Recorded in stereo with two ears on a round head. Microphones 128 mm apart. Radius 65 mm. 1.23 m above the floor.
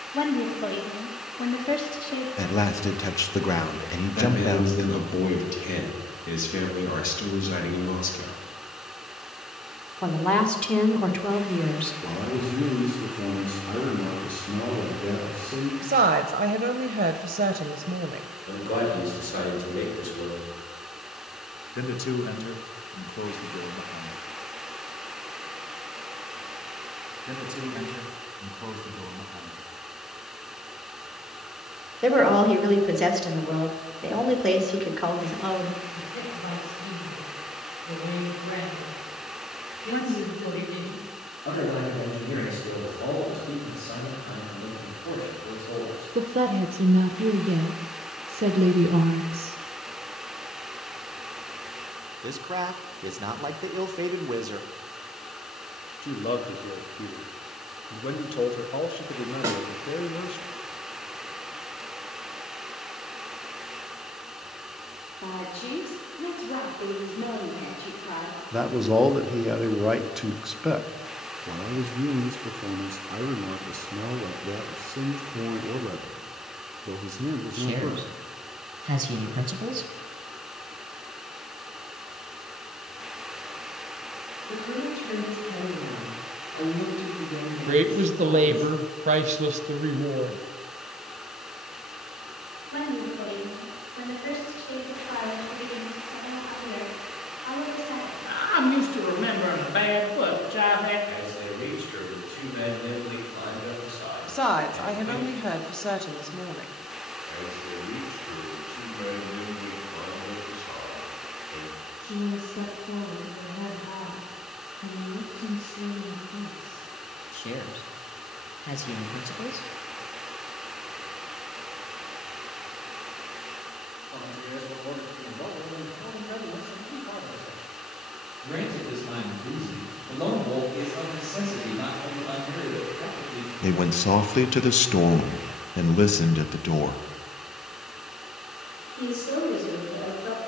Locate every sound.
0.1 s a woman speaking: 30° left (ahead or behind), 1.4 m
2.4 s a man speaking: 25° left (ahead or behind), 0.6 m
4.2 s a man speaking: 60° left (ahead or behind), 1.9 m
10.0 s a woman speaking: 10° left (ahead or behind), 1.1 m
12.0 s a man speaking: 10° left (ahead or behind), 1.5 m
15.8 s a woman speaking: 55° right (ahead or behind), 0.6 m
18.5 s a man speaking: 55° left (ahead or behind), 3 m
21.8 s a man speaking: 80° left, 0.8 m
27.3 s a man speaking: 5° right (ahead or behind), 1.7 m
32.0 s a woman speaking: centre (ahead or behind), 1.3 m
35.9 s a man speaking: 80° left, 4 m
39.9 s a woman speaking: 70° left (ahead or behind), 1.6 m
41.5 s a man speaking: 80° left, 2.5 m
46.1 s a woman speaking: 45° right (ahead or behind), 0.5 m
52.2 s a man speaking: 25° right (ahead or behind), 0.5 m
56.0 s a man speaking: 35° left (ahead or behind), 0.9 m
59.4 s a snare drum: 25° right (ahead or behind), 0.9 m
65.2 s a woman speaking: 45° left (ahead or behind), 3 m
68.5 s a man speaking: 5° right (ahead or behind), 0.6 m
71.5 s a man speaking: 20° right (ahead or behind), 0.5 m
77.5 s a man speaking: 35° right (ahead or behind), 0.9 m
84.5 s a woman speaking: 70° left (ahead or behind), 5.5 m
87.7 s a woman speaking: 55° right (ahead or behind), 0.6 m
92.7 s a woman speaking: 80° left, 5 m
98.2 s a woman speaking: 85° left, 2 m
101.1 s a man speaking: 80° left, 5.5 m
104.3 s a woman speaking: 5° left (ahead or behind), 0.8 m
107.3 s a man speaking: 25° left (ahead or behind), 2.5 m
112.0 s a woman speaking: 50° left (ahead or behind), 1.7 m
117.3 s a man speaking: 50° left (ahead or behind), 1.0 m
124.1 s a man speaking: 50° left (ahead or behind), 2.5 m
128.4 s a man speaking: 5° left (ahead or behind), 3 m
133.6 s a man speaking: 50° left (ahead or behind), 0.5 m
139.0 s a woman speaking: 75° left (ahead or behind), 5 m